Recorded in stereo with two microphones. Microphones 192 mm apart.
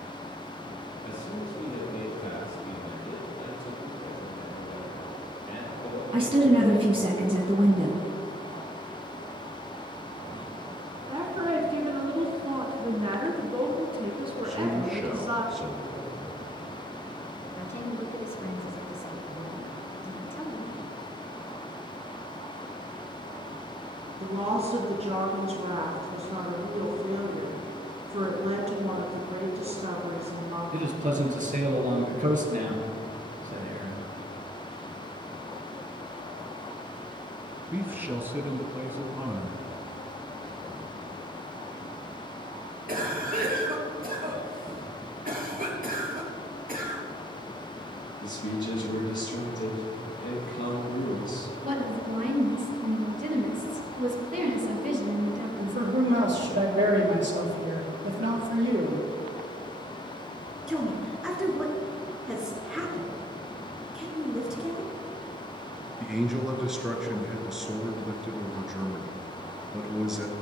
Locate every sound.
1.0 s a man speaking: 50° left (ahead or behind), 4.5 m
6.1 s a woman speaking: 30° right (ahead or behind), 1.3 m
11.1 s a woman speaking: 25° right (ahead or behind), 2 m
14.4 s a man speaking: centre (ahead or behind), 1.4 m
17.6 s a woman speaking: 10° left (ahead or behind), 2.5 m
24.2 s a woman speaking: 35° right (ahead or behind), 1.6 m
30.7 s a man speaking: 40° right (ahead or behind), 2.5 m
37.7 s a man speaking: 10° right (ahead or behind), 1.0 m
42.9 s a cough: 45° right (ahead or behind), 3 m
48.2 s a man speaking: 70° left (ahead or behind), 4.5 m
51.6 s a woman speaking: 40° right (ahead or behind), 3.5 m
55.6 s a man speaking: 70° right (ahead or behind), 4 m
60.7 s a woman speaking: 5° right (ahead or behind), 2 m
66.0 s a man speaking: centre (ahead or behind), 1.7 m